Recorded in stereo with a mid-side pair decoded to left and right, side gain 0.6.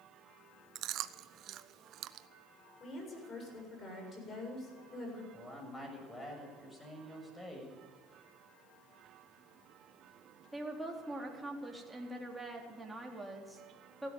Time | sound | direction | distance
0.8 | chewing | 55° right | 0.8 m
2.8 | a woman speaking | 35° left | 7.5 m
5.3 | a man speaking | 15° left | 7 m
10.5 | a woman speaking | 10° right | 4 m